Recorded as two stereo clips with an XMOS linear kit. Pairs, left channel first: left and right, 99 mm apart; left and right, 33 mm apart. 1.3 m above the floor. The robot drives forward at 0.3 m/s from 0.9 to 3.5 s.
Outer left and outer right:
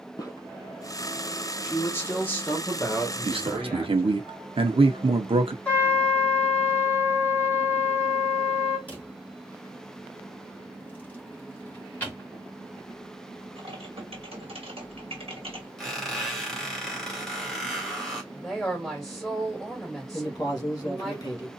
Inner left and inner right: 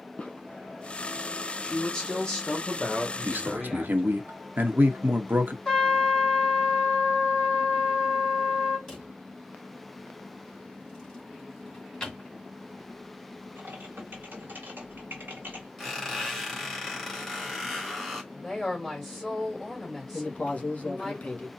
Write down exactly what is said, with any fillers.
She would still stump about. He starts making weep, and weep more broken. They are my sole ornaments. In the plazas that I painted.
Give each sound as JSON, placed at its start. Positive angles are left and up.
{"t": 0.2, "sound": "footsteps", "side_deg": 35, "distance_m": 1.5}
{"t": 1.6, "sound": "a man speaking", "side_deg": 20, "distance_m": 0.8}
{"t": 3.2, "sound": "a man speaking", "side_deg": -65, "distance_m": 0.8}
{"t": 5.7, "sound": "a trumpet", "side_deg": 15, "distance_m": 2.5}
{"t": 8.9, "sound": "a drawer", "side_deg": 15, "distance_m": 2.5}
{"t": 13.6, "sound": "typing on a keyboard", "side_deg": -60, "distance_m": 1.4}
{"t": 15.8, "sound": "a squeak", "side_deg": 5, "distance_m": 1.7}
{"t": 18.3, "sound": "a woman speaking", "side_deg": 5, "distance_m": 2.5}
{"t": 20.1, "sound": "a man speaking", "side_deg": 35, "distance_m": 1.2}